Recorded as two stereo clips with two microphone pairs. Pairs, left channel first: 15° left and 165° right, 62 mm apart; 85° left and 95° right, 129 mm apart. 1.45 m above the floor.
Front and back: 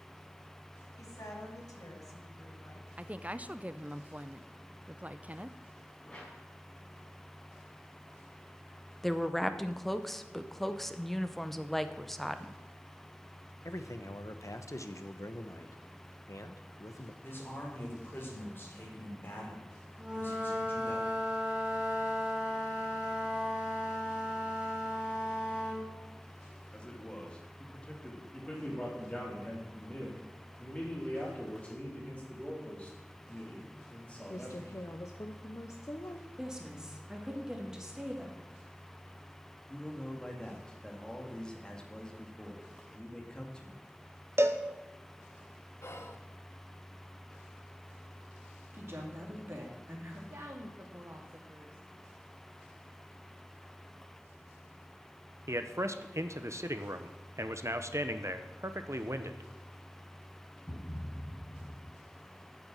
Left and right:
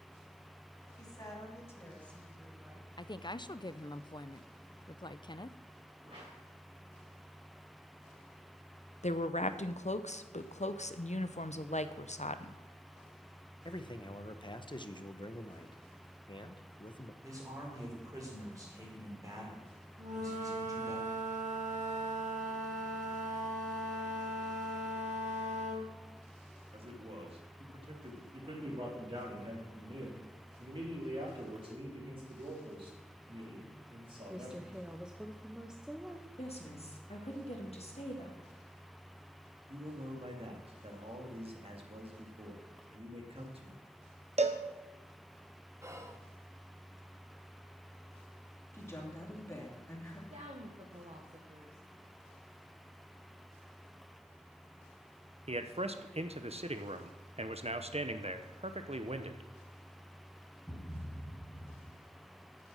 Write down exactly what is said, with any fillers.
He sat on the terrace and gave up. I think I shall give him employment, replied Kenneth. They were wrapped in cloaks, but cloaks and uniforms alike were sodden. Everything, however, passed as usual during the night, and with him, his army of prisoners taken in battle. As it was, he protected, he quickly brought them down and handed them near. Immediately afterwards, he leaned against the doorpost. Mister Hale was one of the most select business. I couldn't get him to stay there. You will know by that that all is as was before. You may come to me. He jumped out of bed and cut down the philosophers. He had frisked into the sitting room and was now standing there, perfectly winded.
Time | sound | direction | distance
1.0 | a woman speaking | 30° left | 3.5 m
3.0 | a woman speaking | 135° left | 0.5 m
6.0 | a whoosh | 55° right | 4 m
9.0 | a woman speaking | 105° left | 0.7 m
13.7 | a man speaking | 40° left | 0.9 m
17.2 | a man speaking | 30° right | 4 m
20.0 | a flute | 90° right | 2 m
26.7 | a man speaking | 55° right | 2 m
28.3 | a man speaking | 50° right | 4 m
34.3 | a woman speaking | 5° right | 0.8 m
36.4 | a woman speaking | 120° left | 2 m
39.7 | a man speaking | 55° right | 2 m
44.4 | a cowbell | 120° right | 0.8 m
45.8 | whispering | 25° right | 1.0 m
48.7 | a woman speaking | 155° left | 2.5 m
50.3 | a woman speaking | 125° right | 1.3 m
55.5 | a man speaking | 125° right | 0.8 m
60.7 | a thud | 15° left | 2.5 m